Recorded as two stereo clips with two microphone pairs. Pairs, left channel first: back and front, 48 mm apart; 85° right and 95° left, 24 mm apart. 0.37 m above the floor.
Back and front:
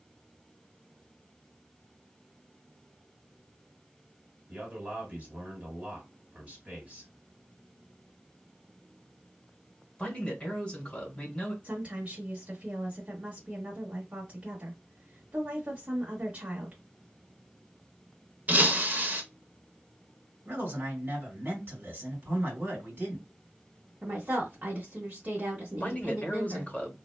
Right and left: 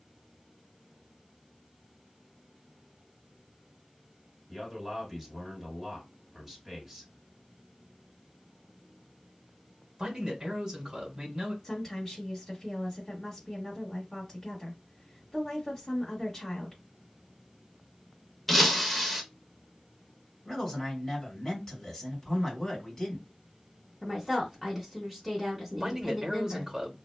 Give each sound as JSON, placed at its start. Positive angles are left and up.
{"t": 4.5, "sound": "a man speaking", "azimuth_deg": 10, "distance_m": 1.4}
{"t": 10.0, "sound": "a man speaking", "azimuth_deg": 135, "distance_m": 1.4}
{"t": 11.6, "sound": "a woman speaking", "azimuth_deg": -25, "distance_m": 0.9}
{"t": 18.5, "sound": "breaking glass", "azimuth_deg": 0, "distance_m": 0.6}
{"t": 20.4, "sound": "a man speaking", "azimuth_deg": -15, "distance_m": 1.4}
{"t": 24.0, "sound": "a woman speaking", "azimuth_deg": 5, "distance_m": 0.9}
{"t": 25.8, "sound": "a man speaking", "azimuth_deg": 145, "distance_m": 1.0}